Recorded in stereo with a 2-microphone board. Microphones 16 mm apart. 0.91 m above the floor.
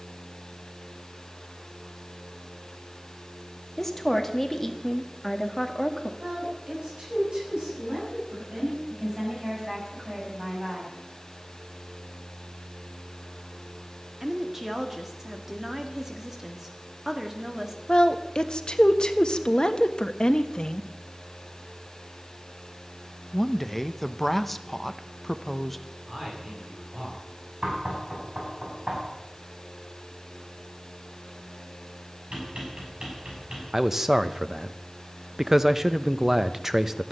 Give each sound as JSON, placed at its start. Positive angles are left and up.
{"t": 3.8, "sound": "a woman speaking", "side_deg": 20, "distance_m": 1.9}
{"t": 6.2, "sound": "a woman speaking", "side_deg": -50, "distance_m": 9.0}
{"t": 8.9, "sound": "a woman speaking", "side_deg": -25, "distance_m": 8.0}
{"t": 14.2, "sound": "a woman speaking", "side_deg": -20, "distance_m": 1.8}
{"t": 17.9, "sound": "a woman speaking", "side_deg": 55, "distance_m": 1.3}
{"t": 23.3, "sound": "a woman speaking", "side_deg": 5, "distance_m": 0.9}
{"t": 26.1, "sound": "a man speaking", "side_deg": -15, "distance_m": 8.0}
{"t": 27.6, "sound": "knocking", "side_deg": -70, "distance_m": 6.0}
{"t": 33.7, "sound": "a man speaking", "side_deg": -25, "distance_m": 0.8}